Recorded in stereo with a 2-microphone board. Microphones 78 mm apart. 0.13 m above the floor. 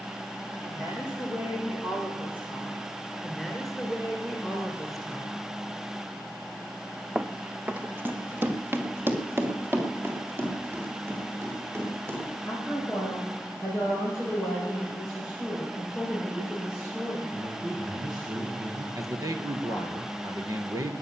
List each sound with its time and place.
0.6 s a woman speaking: 20° right (ahead or behind), 8 m
3.2 s a woman speaking: centre (ahead or behind), 2 m
7.2 s running footsteps: 10° right (ahead or behind), 0.5 m; by 12.3 s 30° right (ahead or behind), 6 m
12.4 s a woman speaking: 15° right (ahead or behind), 7 m
17.3 s a man speaking: 55° right (ahead or behind), 3.5 m
18.9 s a man speaking: 45° right (ahead or behind), 1.9 m